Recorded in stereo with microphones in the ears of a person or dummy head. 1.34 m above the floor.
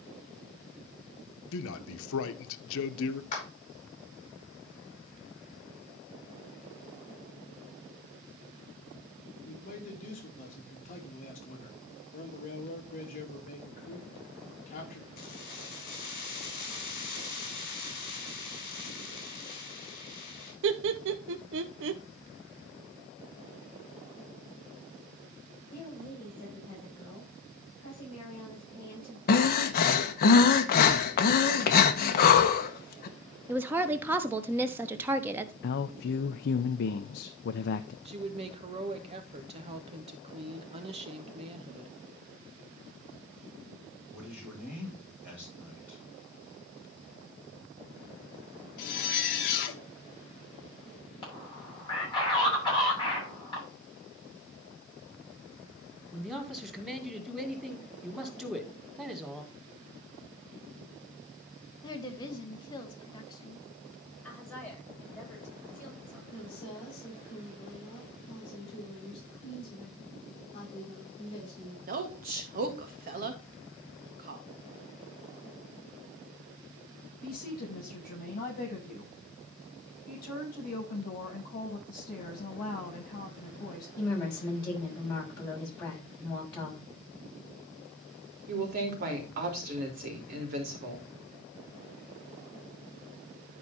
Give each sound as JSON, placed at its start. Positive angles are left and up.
{"t": 1.5, "sound": "a man speaking", "side_deg": 70, "distance_m": 0.9}
{"t": 3.3, "sound": "a clap", "side_deg": 35, "distance_m": 3.5}
{"t": 9.4, "sound": "a man speaking", "side_deg": 40, "distance_m": 2.5}
{"t": 15.2, "sound": "keys jangling", "side_deg": 50, "distance_m": 3.5}
{"t": 20.6, "sound": "laughter", "side_deg": -75, "distance_m": 0.6}
{"t": 25.7, "sound": "a woman speaking", "side_deg": 30, "distance_m": 6.0}
{"t": 29.3, "sound": "breathing", "side_deg": 50, "distance_m": 1.0}
{"t": 33.5, "sound": "a woman speaking", "side_deg": -15, "distance_m": 1.0}
{"t": 35.6, "sound": "a man speaking", "side_deg": 50, "distance_m": 0.6}
{"t": 38.0, "sound": "a woman speaking", "side_deg": -40, "distance_m": 1.4}
{"t": 44.1, "sound": "a man speaking", "side_deg": 0, "distance_m": 4.5}
{"t": 48.8, "sound": "a zipper", "side_deg": 40, "distance_m": 1.0}
{"t": 51.2, "sound": "a man speaking", "side_deg": 20, "distance_m": 6.0}
{"t": 56.1, "sound": "a man speaking", "side_deg": -5, "distance_m": 2.0}
{"t": 61.8, "sound": "a woman speaking", "side_deg": 20, "distance_m": 1.7}
{"t": 64.2, "sound": "a woman speaking", "side_deg": 5, "distance_m": 6.0}
{"t": 66.3, "sound": "a woman speaking", "side_deg": 25, "distance_m": 6.0}
{"t": 71.9, "sound": "a woman speaking", "side_deg": -55, "distance_m": 2.0}
{"t": 77.2, "sound": "a woman speaking", "side_deg": 45, "distance_m": 8.0}
{"t": 84.0, "sound": "a woman speaking", "side_deg": 15, "distance_m": 6.5}
{"t": 88.5, "sound": "a woman speaking", "side_deg": -60, "distance_m": 3.0}